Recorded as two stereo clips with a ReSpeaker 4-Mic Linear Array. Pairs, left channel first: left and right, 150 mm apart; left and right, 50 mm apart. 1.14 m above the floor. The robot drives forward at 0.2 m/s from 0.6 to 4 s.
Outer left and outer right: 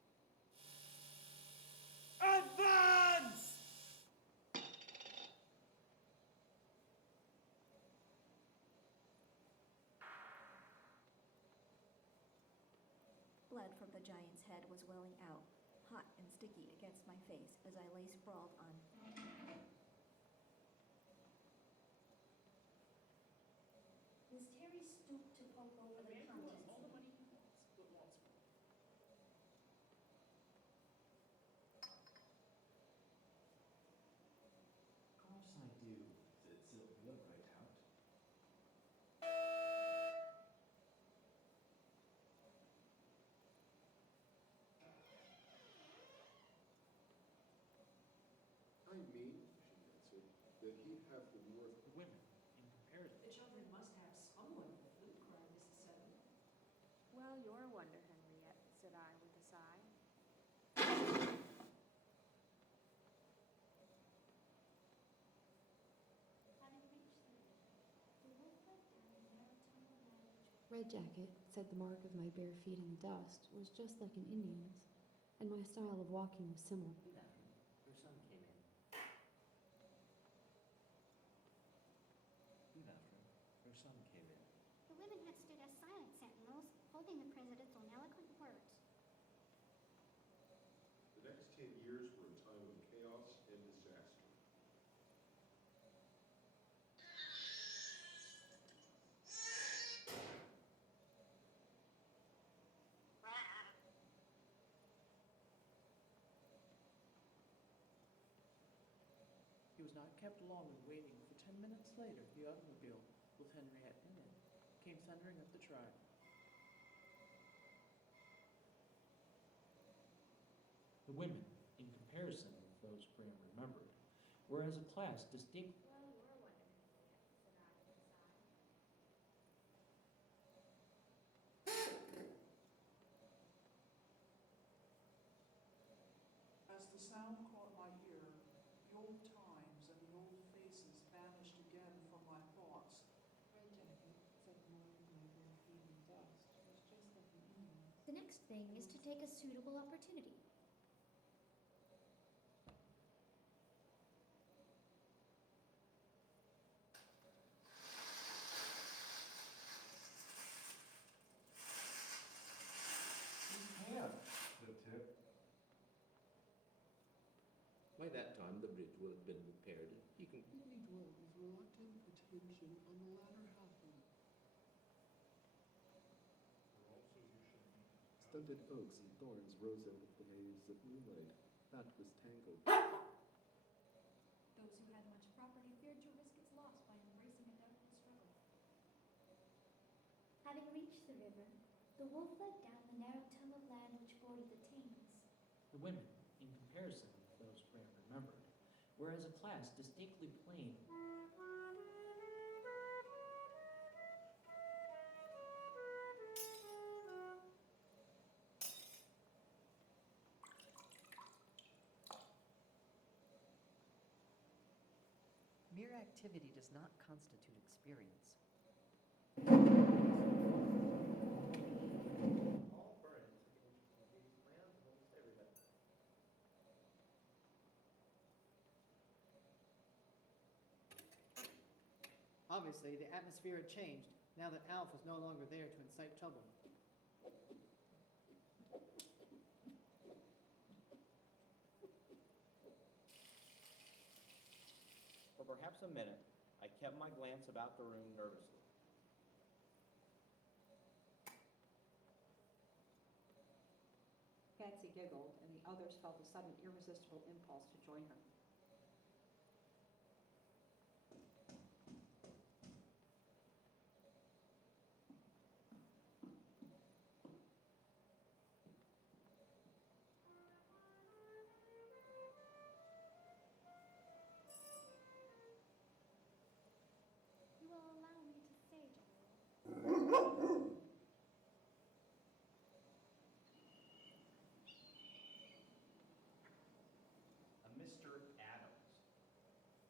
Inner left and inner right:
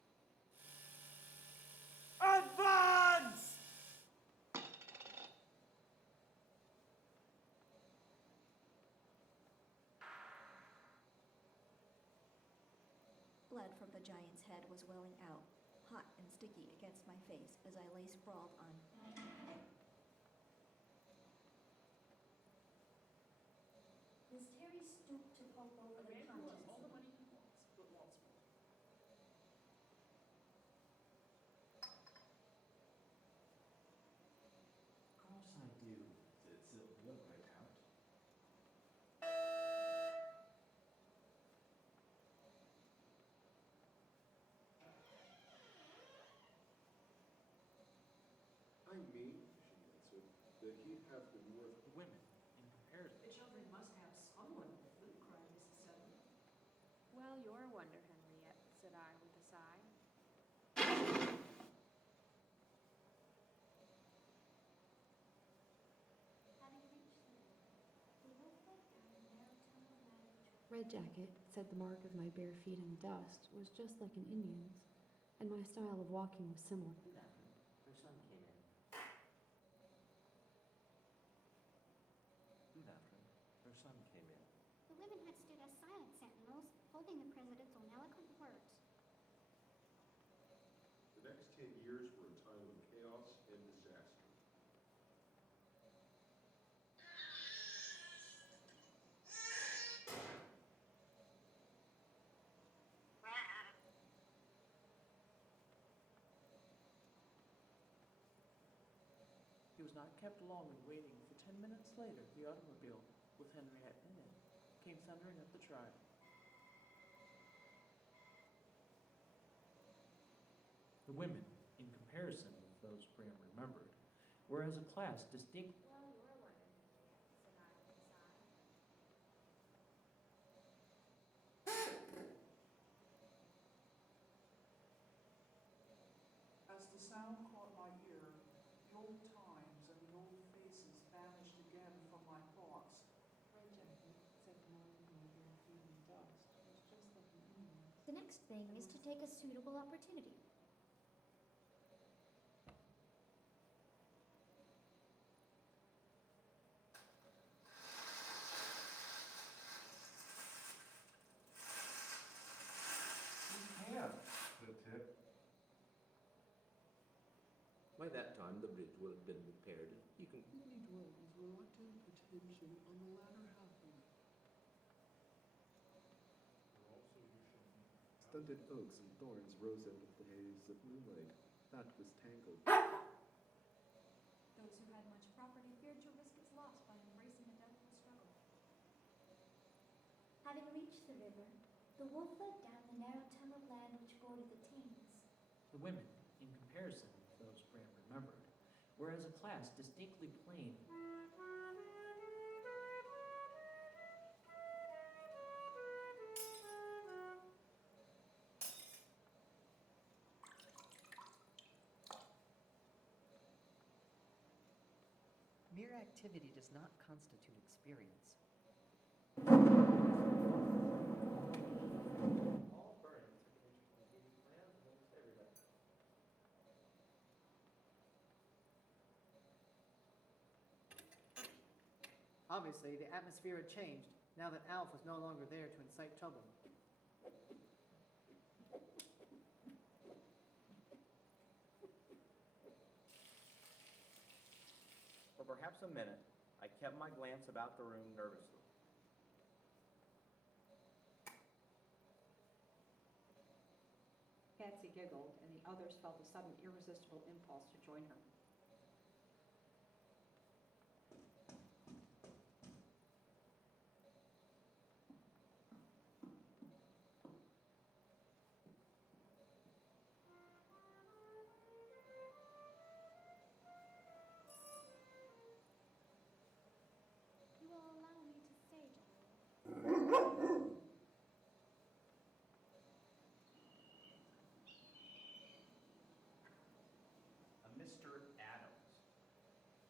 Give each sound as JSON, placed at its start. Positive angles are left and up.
{"t": 2.2, "sound": "a shout", "side_deg": 75, "distance_m": 0.8}
{"t": 4.5, "sound": "a dropped coin", "side_deg": -60, "distance_m": 0.8}
{"t": 10.0, "sound": "a gunshot", "side_deg": -10, "distance_m": 0.5}
{"t": 13.5, "sound": "a woman speaking", "side_deg": 10, "distance_m": 0.8}
{"t": 18.9, "sound": "a drawer", "side_deg": 75, "distance_m": 4.5}
{"t": 24.3, "sound": "a woman speaking", "side_deg": 55, "distance_m": 6.5}
{"t": 26.0, "sound": "a woman speaking", "side_deg": 75, "distance_m": 2.5}
{"t": 31.8, "sound": "a clink", "side_deg": 75, "distance_m": 1.7}
{"t": 35.2, "sound": "a man speaking", "side_deg": 40, "distance_m": 1.9}
{"t": 39.2, "sound": "an alarm", "side_deg": 45, "distance_m": 2.5}
{"t": 44.8, "sound": "a squeak", "side_deg": 80, "distance_m": 5.0}
{"t": 48.9, "sound": "a man speaking", "side_deg": 90, "distance_m": 2.0}
{"t": 51.9, "sound": "a man speaking", "side_deg": 75, "distance_m": 1.0}
{"t": 53.2, "sound": "a woman speaking", "side_deg": 50, "distance_m": 5.0}
{"t": 57.1, "sound": "a woman speaking", "side_deg": -20, "distance_m": 0.8}
{"t": 60.8, "sound": "a zipper", "side_deg": 15, "distance_m": 0.8}
{"t": 66.6, "sound": "a woman speaking", "side_deg": 45, "distance_m": 3.5}
{"t": 70.7, "sound": "a woman speaking", "side_deg": -25, "distance_m": 0.6}
{"t": 77.0, "sound": "a man speaking", "side_deg": 80, "distance_m": 3.0}
{"t": 78.9, "sound": "a clap", "side_deg": 45, "distance_m": 1.4}
{"t": 82.7, "sound": "a man speaking", "side_deg": 75, "distance_m": 1.0}
{"t": 84.9, "sound": "a woman speaking", "side_deg": 10, "distance_m": 1.2}
{"t": 91.2, "sound": "a man speaking", "side_deg": 85, "distance_m": 3.5}
{"t": 97.0, "sound": "a baby crying", "side_deg": 35, "distance_m": 4.0}
{"t": 100.1, "sound": "a gunshot", "side_deg": 70, "distance_m": 3.5}
{"t": 103.2, "sound": "a cat meowing", "side_deg": 25, "distance_m": 0.7}
{"t": 109.8, "sound": "a woman speaking", "side_deg": 80, "distance_m": 1.0}
{"t": 116.2, "sound": "typing on a keyboard", "side_deg": 40, "distance_m": 5.5}
{"t": 121.1, "sound": "a man speaking", "side_deg": 40, "distance_m": 0.8}
{"t": 125.8, "sound": "a woman speaking", "side_deg": 65, "distance_m": 4.0}
{"t": 131.7, "sound": "a drill", "side_deg": 80, "distance_m": 2.5}
{"t": 136.7, "sound": "a woman speaking", "side_deg": 65, "distance_m": 3.5}
{"t": 143.5, "sound": "a woman speaking", "side_deg": 80, "distance_m": 2.5}
{"t": 148.1, "sound": "a woman speaking", "side_deg": 85, "distance_m": 1.0}
{"t": 152.7, "sound": "a cupboard door", "side_deg": -30, "distance_m": 0.6}
{"t": 156.9, "sound": "crumpling", "side_deg": 70, "distance_m": 3.5}
{"t": 163.5, "sound": "a man speaking", "side_deg": 60, "distance_m": 6.5}
{"t": 168.0, "sound": "a man speaking", "side_deg": -70, "distance_m": 0.9}
{"t": 170.5, "sound": "a woman speaking", "side_deg": 25, "distance_m": 1.3}
{"t": 176.7, "sound": "a man speaking", "side_deg": 75, "distance_m": 3.5}
{"t": 178.2, "sound": "a man speaking", "side_deg": 35, "distance_m": 1.1}
{"t": 182.7, "sound": "a dog barking", "side_deg": 40, "distance_m": 0.8}
{"t": 184.6, "sound": "a woman speaking", "side_deg": 65, "distance_m": 1.4}
{"t": 190.4, "sound": "a woman speaking", "side_deg": 80, "distance_m": 3.5}
{"t": 195.7, "sound": "a man speaking", "side_deg": 40, "distance_m": 1.5}
{"t": 200.9, "sound": "a flute", "side_deg": 20, "distance_m": 1.6}
{"t": 206.4, "sound": "breaking glass", "side_deg": 50, "distance_m": 3.5}
{"t": 210.4, "sound": "dripping", "side_deg": 15, "distance_m": 1.5}
{"t": 215.7, "sound": "a man speaking", "side_deg": 0, "distance_m": 0.7}
{"t": 219.4, "sound": "a door slam", "side_deg": 65, "distance_m": 0.9}
{"t": 222.7, "sound": "a man speaking", "side_deg": 80, "distance_m": 4.0}
{"t": 225.6, "sound": "a clink", "side_deg": 60, "distance_m": 2.5}
{"t": 230.9, "sound": "a thud", "side_deg": -20, "distance_m": 0.9}
{"t": 232.5, "sound": "a man speaking", "side_deg": 55, "distance_m": 0.7}
{"t": 236.6, "sound": "a whoosh", "side_deg": 35, "distance_m": 0.8}
{"t": 243.1, "sound": "frying", "side_deg": 65, "distance_m": 3.5}
{"t": 245.4, "sound": "a man speaking", "side_deg": 50, "distance_m": 0.8}
{"t": 251.3, "sound": "tapping", "side_deg": 50, "distance_m": 1.5}
{"t": 254.6, "sound": "a woman speaking", "side_deg": -15, "distance_m": 0.9}
{"t": 261.1, "sound": "knocking", "side_deg": 80, "distance_m": 2.0}
{"t": 265.1, "sound": "footsteps", "side_deg": 30, "distance_m": 3.5}
{"t": 270.2, "sound": "a flute", "side_deg": 55, "distance_m": 5.0}
{"t": 274.5, "sound": "a doorbell", "side_deg": 45, "distance_m": 4.5}
{"t": 277.6, "sound": "a woman speaking", "side_deg": 5, "distance_m": 1.1}
{"t": 279.6, "sound": "a dog barking", "side_deg": -25, "distance_m": 0.8}
{"t": 283.5, "sound": "a bird", "side_deg": 80, "distance_m": 6.5}
{"t": 287.6, "sound": "a man speaking", "side_deg": 60, "distance_m": 5.0}